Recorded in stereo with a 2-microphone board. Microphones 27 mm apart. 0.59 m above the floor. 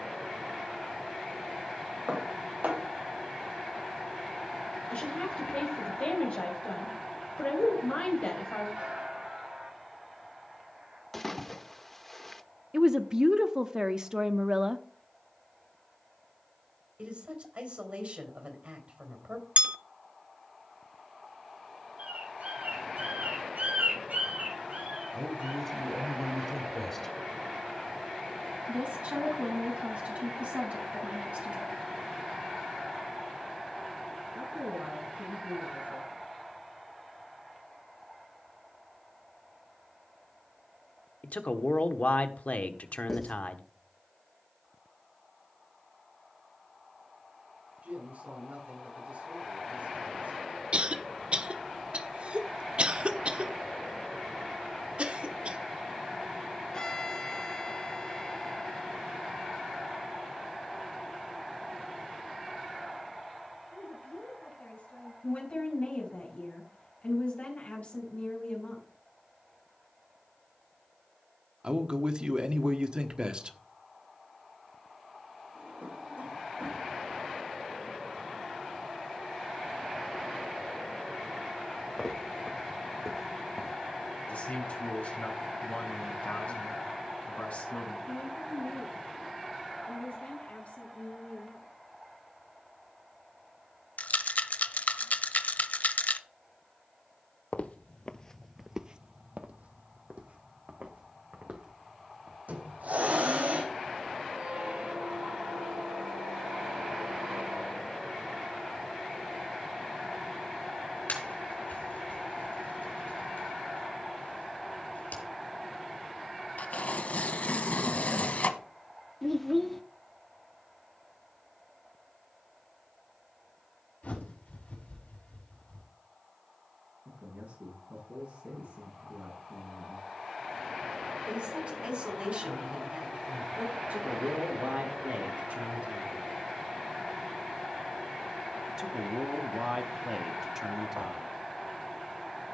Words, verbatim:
I should have to pay for the damage I've done, but I wouldn't mind that if I were... It was a beautiful fairy story, Marilla. It is such isolation of an act from a purpose. I will do with you any way you think best. This shall accordingly constitute the subject of my next address. After a while, things grew lively. It took a worldwide plague to turn the tide. Jim saw nothing but the disorder in his It was a beautiful fairy story. He went there in May of that year and was then absent nearly a month. I will go with you anywhere you think best. Deceived fools not one in a thousand of our skilled. He went there in May of that year and was then absent nearly a month. The whole city seems to be out playing now. It is such isolation of an act from a purpose. It took a worldwide plague to turn the tide. It took a worldwide plague to turn the tide.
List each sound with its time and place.
2.1 s dishes clattering: 70° right (ahead or behind), 2.5 m
4.9 s a woman speaking: 50° left (ahead or behind), 2.5 m
8.8 s a buzzer: 55° right (ahead or behind), 3 m
11.1 s a splash: 10° left (ahead or behind), 0.9 m
12.7 s a woman speaking: 30° right (ahead or behind), 0.7 m
17.0 s a man speaking: 50° right (ahead or behind), 3 m
19.6 s a bell: 40° right (ahead or behind), 0.5 m
22.0 s a bird: 80° right, 6.5 m
25.1 s a man speaking: 10° left (ahead or behind), 1.7 m
28.7 s a woman speaking: 55° right (ahead or behind), 4 m
34.3 s a woman speaking: 70° right (ahead or behind), 9.5 m
41.2 s a man speaking: 60° left (ahead or behind), 1.1 m
43.1 s writing: centre (ahead or behind), 3 m
47.8 s a man speaking: 75° right (ahead or behind), 6.5 m
50.7 s a cough: 45° right (ahead or behind), 1.1 m
56.7 s a violin: 25° left (ahead or behind), 1.8 m
63.7 s a woman speaking: 55° left (ahead or behind), 5.5 m
65.2 s a woman speaking: 55° left (ahead or behind), 4.5 m
71.6 s a man speaking: 35° right (ahead or behind), 1.3 m
75.5 s a drawer: 85° right, 7.5 m
81.9 s footsteps: 20° left (ahead or behind), 2.5 m; by 83.7 s centre (ahead or behind), 2 m
84.3 s a man speaking: 55° left (ahead or behind), 4.5 m
88.1 s a woman speaking: 60° left (ahead or behind), 5.5 m
94.0 s a rattle: 70° left (ahead or behind), 0.7 m
97.5 s footsteps: 60° left (ahead or behind), 1.1 m; by 102.4 s 75° right (ahead or behind), 3.5 m
102.5 s a hiss: 75° right (ahead or behind), 8.5 m
104.3 s a squeak: 65° right (ahead or behind), 5.5 m
111.1 s a pop: 90° left, 5.5 m
116.6 s tearing paper: 70° left (ahead or behind), 1.1 m
119.2 s a child speaking: 5° left (ahead or behind), 0.6 m
124.0 s a bird: 65° left (ahead or behind), 5.5 m
127.0 s a man speaking: 80° right, 6 m
131.3 s a man speaking: 45° right (ahead or behind), 4 m
133.8 s a man speaking: 80° right, 7 m
138.7 s a man speaking: 20° right (ahead or behind), 1.1 m
141.0 s footsteps: 85° right, 8 m